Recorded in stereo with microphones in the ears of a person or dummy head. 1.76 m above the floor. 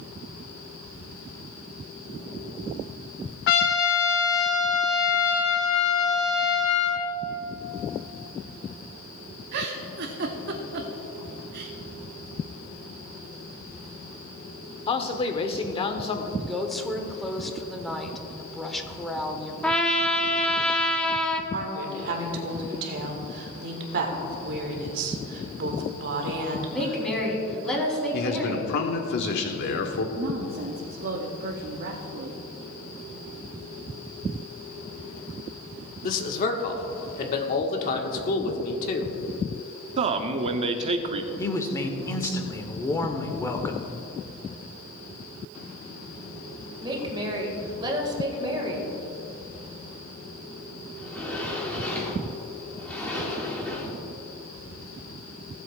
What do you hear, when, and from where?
3.5 s a trumpet: 70° left (ahead or behind), 1.8 m
9.5 s a giggle: 55° right (ahead or behind), 1.0 m
14.9 s a man speaking: 30° left (ahead or behind), 1.0 m
16.4 s a woman speaking: centre (ahead or behind), 1.0 m
19.6 s a trumpet: 5° left (ahead or behind), 0.7 m
21.5 s a woman speaking: 60° right (ahead or behind), 1.8 m
26.7 s a woman speaking: 5° left (ahead or behind), 3.5 m
28.1 s a man speaking: 65° left (ahead or behind), 1.2 m
30.1 s a woman speaking: 50° right (ahead or behind), 0.7 m
36.0 s a man speaking: 45° left (ahead or behind), 1.5 m
40.0 s a man speaking: 35° right (ahead or behind), 0.8 m
41.4 s a man speaking: 20° left (ahead or behind), 1.2 m
46.8 s a woman speaking: 25° right (ahead or behind), 2 m
51.0 s a sliding door: 10° left (ahead or behind), 1.6 m